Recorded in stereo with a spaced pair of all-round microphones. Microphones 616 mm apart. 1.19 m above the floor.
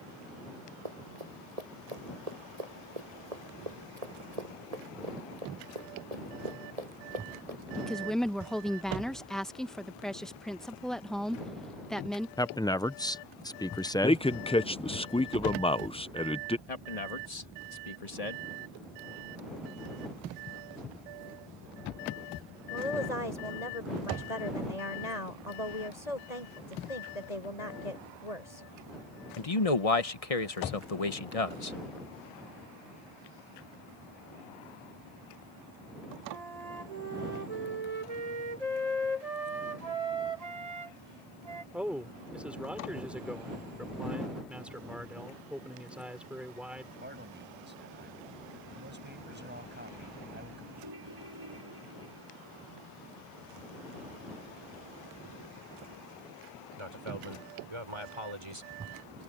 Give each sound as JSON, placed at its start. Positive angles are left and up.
{"t": 0.8, "sound": "running footsteps", "side_deg": -75}
{"t": 7.8, "sound": "a woman speaking", "side_deg": 0}
{"t": 12.4, "sound": "a man speaking", "side_deg": 5}
{"t": 14.0, "sound": "a man speaking", "side_deg": 10}
{"t": 16.7, "sound": "a man speaking", "side_deg": 75}
{"t": 22.7, "sound": "a woman speaking", "side_deg": 90}
{"t": 29.4, "sound": "a man speaking", "side_deg": 65}
{"t": 36.3, "sound": "a flute", "side_deg": -75}
{"t": 41.7, "sound": "a man speaking", "side_deg": 0}
{"t": 47.0, "sound": "a man speaking", "side_deg": -15}
{"t": 50.8, "sound": "a ringtone", "side_deg": -40}
{"t": 56.8, "sound": "a man speaking", "side_deg": -50}